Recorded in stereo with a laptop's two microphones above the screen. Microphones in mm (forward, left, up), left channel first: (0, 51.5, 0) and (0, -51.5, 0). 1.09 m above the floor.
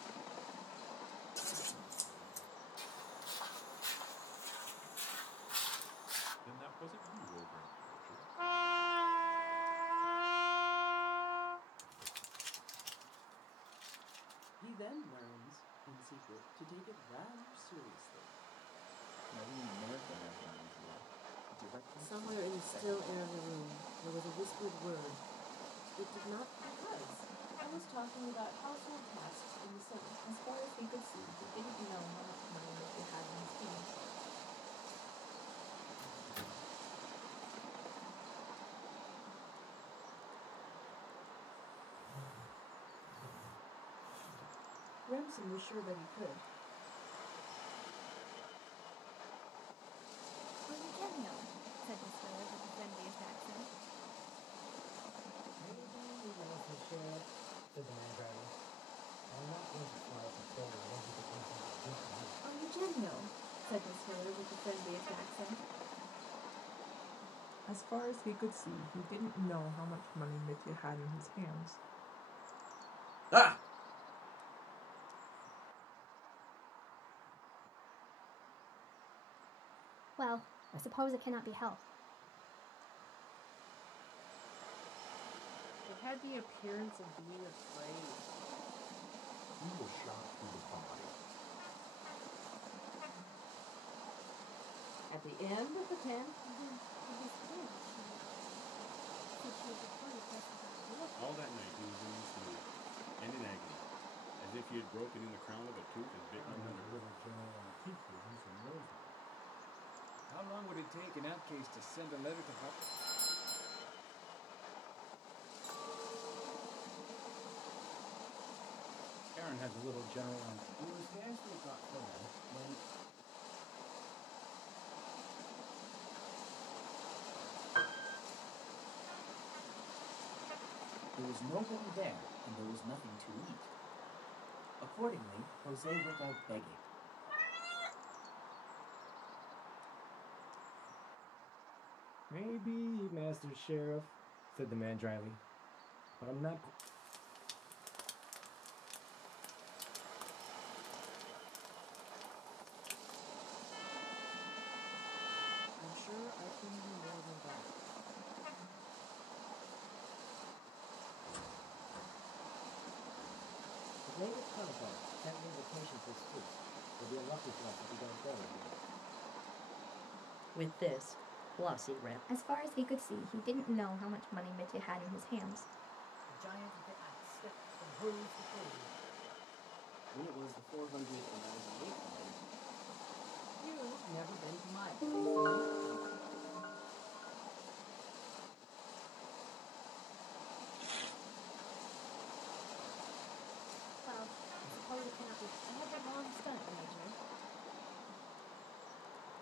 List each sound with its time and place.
1.4 s scissors: 25° left (ahead or behind), 0.6 m
2.8 s footsteps: 45° left (ahead or behind), 1.5 m; by 6.3 s 5° right (ahead or behind), 1.6 m
6.5 s a man speaking: centre (ahead or behind), 0.9 m
8.4 s a trumpet: 25° right (ahead or behind), 1.3 m
11.8 s crumpling: centre (ahead or behind), 1.1 m
14.6 s a woman speaking: 45° left (ahead or behind), 0.7 m
19.3 s a man speaking: 35° right (ahead or behind), 1.1 m
22.0 s a woman speaking: 45° right (ahead or behind), 0.6 m
26.6 s a woman speaking: 55° left (ahead or behind), 1.1 m
30.2 s a woman speaking: 60° left (ahead or behind), 1.2 m
36.0 s a microwave: 30° right (ahead or behind), 1.5 m
42.0 s a whoosh: 75° right (ahead or behind), 0.9 m
45.1 s a woman speaking: 25° right (ahead or behind), 0.7 m
50.7 s a woman speaking: 15° right (ahead or behind), 0.8 m
55.6 s a man speaking: 65° left (ahead or behind), 1.6 m
62.4 s a woman speaking: 45° right (ahead or behind), 0.6 m
67.7 s a woman speaking: 25° left (ahead or behind), 0.6 m
73.3 s a shout: 20° right (ahead or behind), 0.7 m
80.2 s a woman speaking: 35° right (ahead or behind), 0.5 m
85.9 s a woman speaking: 30° left (ahead or behind), 0.8 m
89.6 s a man speaking: 40° left (ahead or behind), 1.1 m
95.1 s a woman speaking: 80° left, 0.6 m
96.4 s a woman speaking: 65° left (ahead or behind), 1.8 m
101.2 s a man speaking: 15° left (ahead or behind), 0.6 m
106.4 s a man speaking: 20° right (ahead or behind), 0.8 m
110.3 s a man speaking: 30° right (ahead or behind), 1.1 m
112.8 s a doorbell: 50° left (ahead or behind), 1.6 m
115.6 s a clink: 15° right (ahead or behind), 1.5 m
119.4 s a man speaking: 10° right (ahead or behind), 0.9 m
120.8 s a man speaking: 40° right (ahead or behind), 1.7 m
127.8 s a piano: 50° right (ahead or behind), 1.1 m
131.2 s a man speaking: 35° right (ahead or behind), 1.4 m
135.8 s a cat meowing: 70° left (ahead or behind), 1.2 m
142.3 s a man speaking: 5° left (ahead or behind), 0.5 m
146.8 s frying: 5° left (ahead or behind), 0.7 m
153.7 s a violin: 10° right (ahead or behind), 1.4 m
155.8 s a woman speaking: 25° right (ahead or behind), 0.7 m
161.2 s a cupboard door: 55° left (ahead or behind), 0.7 m
164.1 s a man speaking: 70° left (ahead or behind), 0.6 m
170.6 s a woman speaking: 5° left (ahead or behind), 0.6 m
172.3 s a woman speaking: 5° left (ahead or behind), 0.8 m
176.3 s a man speaking: 30° right (ahead or behind), 1.7 m
180.1 s a man speaking: 65° left (ahead or behind), 1.0 m
183.6 s a woman speaking: 45° left (ahead or behind), 0.7 m
185.0 s a piano: 45° left (ahead or behind), 0.8 m
190.8 s tearing paper: 65° right (ahead or behind), 0.5 m
194.1 s a woman speaking: 35° left (ahead or behind), 1.0 m
195.7 s a woman speaking: 45° left (ahead or behind), 0.6 m